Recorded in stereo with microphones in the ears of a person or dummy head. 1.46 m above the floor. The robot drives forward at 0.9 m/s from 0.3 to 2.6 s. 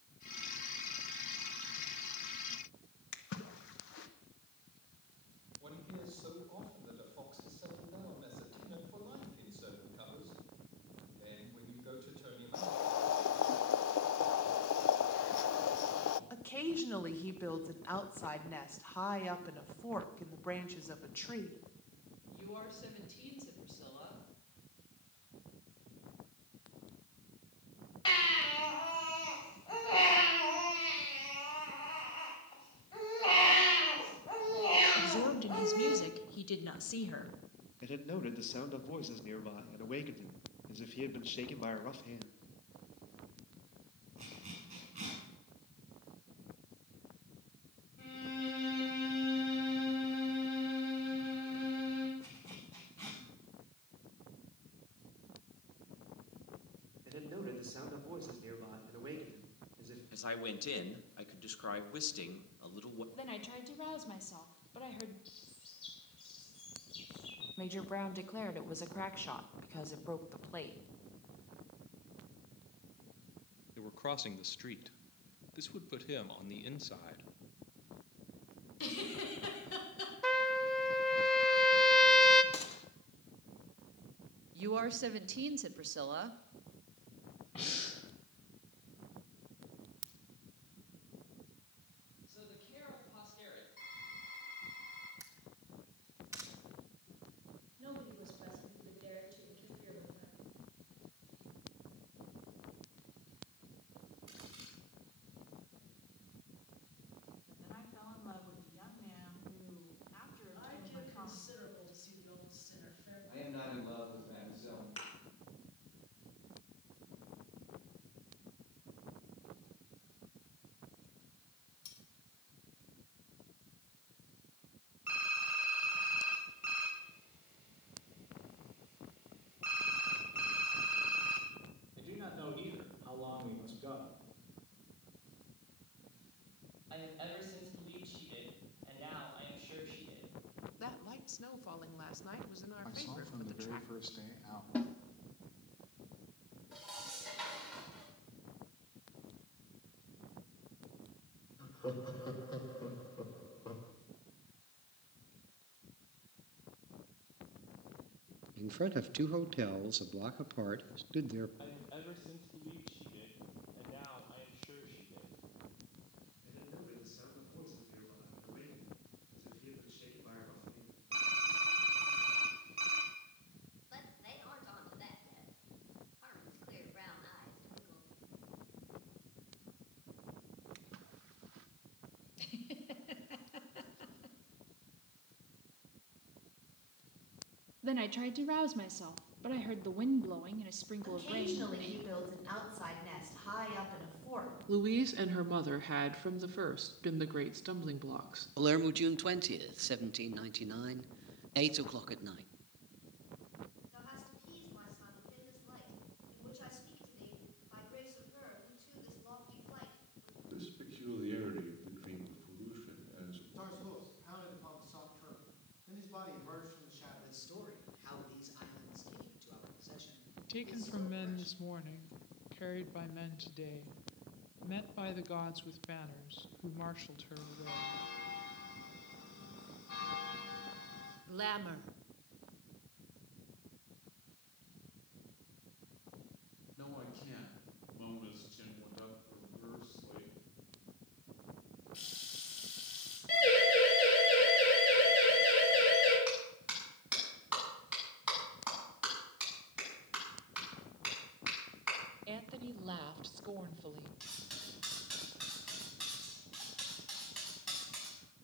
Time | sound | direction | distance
3.1 | a splash | 60° left (ahead or behind) | 1.1 m
5.6 | a man speaking | 35° right (ahead or behind) | 5 m
12.5 | boiling | 70° left (ahead or behind) | 0.5 m
16.3 | a woman speaking | 5° left (ahead or behind) | 1.4 m
22.3 | a woman speaking | 30° left (ahead or behind) | 4 m
28.1 | a baby crying | 20° left (ahead or behind) | 5 m
35.0 | a woman speaking | 75° left (ahead or behind) | 1.6 m
37.8 | a man speaking | 40° left (ahead or behind) | 1.3 m
44.2 | a zipper | 40° right (ahead or behind) | 6 m
48.0 | a violin | 40° left (ahead or behind) | 8 m
52.2 | a zipper | 10° left (ahead or behind) | 10 m
57.0 | a man speaking | 25° right (ahead or behind) | 3.5 m
60.1 | a man speaking | 85° left | 1.5 m
63.1 | a woman speaking | 25° left (ahead or behind) | 1.8 m
65.2 | a bird | 35° left (ahead or behind) | 3 m
67.6 | a woman speaking | 5° left (ahead or behind) | 1.3 m
73.8 | a man speaking | 55° left (ahead or behind) | 0.9 m
78.8 | a giggle | 80° left | 3 m
80.2 | a trumpet | 5° right (ahead or behind) | 0.8 m
82.5 | a gunshot | 25° left (ahead or behind) | 1.0 m
84.5 | a woman speaking | 65° right (ahead or behind) | 0.8 m
87.5 | breathing | 35° left (ahead or behind) | 4.5 m
90.0 | a ringtone | 60° right (ahead or behind) | 0.7 m
92.3 | a man speaking | 55° left (ahead or behind) | 10 m
93.8 | typing on a keyboard | 60° left (ahead or behind) | 7.5 m
95.2 | a camera shutter | 25° right (ahead or behind) | 1.8 m
97.8 | a woman speaking | 45° right (ahead or behind) | 6 m
104.3 | a crack | 35° right (ahead or behind) | 7.5 m
107.6 | a woman speaking | 10° left (ahead or behind) | 4 m
110.5 | a woman speaking | 80° left | 7.5 m
113.3 | a man speaking | 85° left | 6.5 m
115.0 | a thud | 25° left (ahead or behind) | 4 m
121.8 | cutlery clinking | 80° left | 4 m
125.1 | typing on a keyboard | 15° right (ahead or behind) | 3 m
132.0 | a man speaking | 30° right (ahead or behind) | 4.5 m
136.9 | a woman speaking | 30° right (ahead or behind) | 7 m
140.8 | a woman speaking | 80° left | 1.3 m
142.8 | a man speaking | 15° left (ahead or behind) | 1.9 m
144.7 | a snare drum | 10° left (ahead or behind) | 1.0 m
146.7 | dishes clattering | 10° right (ahead or behind) | 3 m
151.6 | laughter | 15° left (ahead or behind) | 2.5 m
158.6 | a man speaking | 35° right (ahead or behind) | 0.6 m
161.6 | a woman speaking | 15° left (ahead or behind) | 1.6 m
166.4 | a man speaking | 75° left (ahead or behind) | 5.5 m
171.1 | typing on a keyboard | 35° right (ahead or behind) | 1.9 m
173.9 | a woman speaking | 60° left (ahead or behind) | 5.5 m
180.8 | a splash | 65° right (ahead or behind) | 0.7 m
182.4 | a giggle | 40° left (ahead or behind) | 1.4 m
187.8 | a woman speaking | 35° right (ahead or behind) | 0.6 m
191.0 | a woman speaking | centre (ahead or behind) | 7 m
194.7 | a woman speaking | 45° right (ahead or behind) | 0.7 m
198.6 | a man speaking | 55° right (ahead or behind) | 0.6 m
203.9 | a woman speaking | 90° left | 7.5 m
210.5 | a man speaking | 40° right (ahead or behind) | 2.5 m
213.6 | a man speaking | 5° left (ahead or behind) | 9.5 m
217.2 | a man speaking | 70° left (ahead or behind) | 4 m
220.5 | a woman speaking | 60° left (ahead or behind) | 0.9 m
227.4 | a bell | 55° left (ahead or behind) | 3 m
231.3 | a woman speaking | 85° right | 0.9 m
236.8 | a man speaking | 80° left | 2.5 m
241.9 | a running tap | 35° left (ahead or behind) | 4.5 m
243.3 | a siren | 50° left (ahead or behind) | 8.5 m
246.3 | a clap | 10° right (ahead or behind) | 8 m
252.3 | a woman speaking | 20° right (ahead or behind) | 0.9 m
254.2 | cutlery clinking | 5° right (ahead or behind) | 6 m